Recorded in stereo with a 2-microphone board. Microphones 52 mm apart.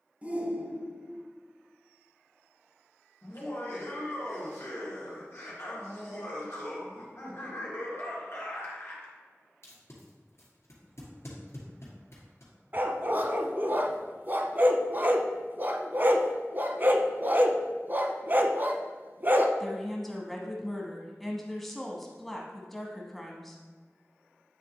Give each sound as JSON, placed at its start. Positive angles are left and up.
{"t": 0.2, "sound": "a shout", "side_deg": -25, "distance_m": 1.1}
{"t": 3.2, "sound": "laughter", "side_deg": 55, "distance_m": 2.5}
{"t": 9.6, "sound": "tape being pulled", "side_deg": 55, "distance_m": 2.5}
{"t": 12.7, "sound": "a dog barking", "side_deg": -40, "distance_m": 0.5}
{"t": 19.6, "sound": "a woman speaking", "side_deg": 5, "distance_m": 1.0}